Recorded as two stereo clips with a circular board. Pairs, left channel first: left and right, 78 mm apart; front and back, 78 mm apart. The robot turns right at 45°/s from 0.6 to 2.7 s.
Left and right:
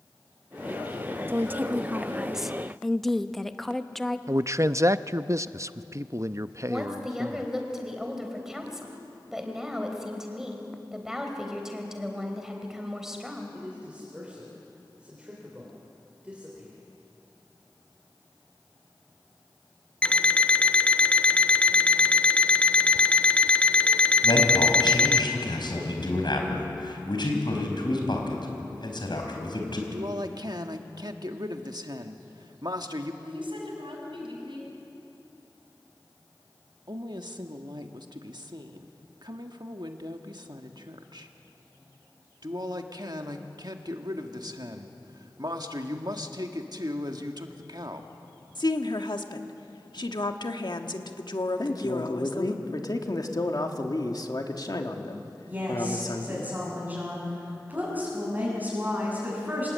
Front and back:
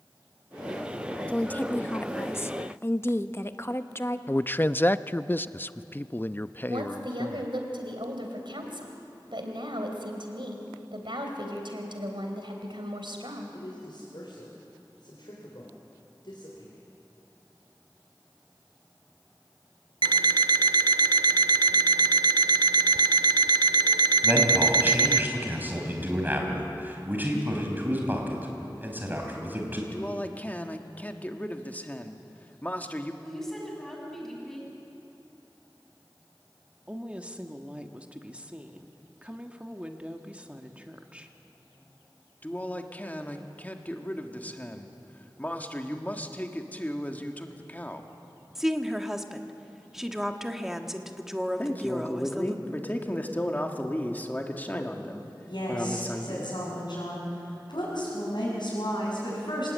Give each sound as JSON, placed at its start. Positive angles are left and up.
{"t": 1.3, "sound": "a woman speaking", "azimuth_deg": -60, "distance_m": 0.8}
{"t": 4.3, "sound": "a man speaking", "azimuth_deg": -55, "distance_m": 0.5}
{"t": 6.7, "sound": "a woman speaking", "azimuth_deg": -175, "distance_m": 3.5}
{"t": 13.5, "sound": "a man speaking", "azimuth_deg": -15, "distance_m": 3.5}
{"t": 20.0, "sound": "an alarm clock", "azimuth_deg": 165, "distance_m": 0.8}
{"t": 24.2, "sound": "a man speaking", "azimuth_deg": 115, "distance_m": 4.5}
{"t": 29.9, "sound": "a man speaking", "azimuth_deg": -65, "distance_m": 1.4}
{"t": 33.2, "sound": "a woman speaking", "azimuth_deg": -85, "distance_m": 6.5}
{"t": 36.9, "sound": "a woman speaking", "azimuth_deg": -105, "distance_m": 1.3}
{"t": 42.4, "sound": "a man speaking", "azimuth_deg": -65, "distance_m": 1.6}
{"t": 48.5, "sound": "a woman speaking", "azimuth_deg": 95, "distance_m": 1.5}
{"t": 51.6, "sound": "a man speaking", "azimuth_deg": 65, "distance_m": 1.8}
{"t": 55.5, "sound": "a woman speaking", "azimuth_deg": -20, "distance_m": 7.0}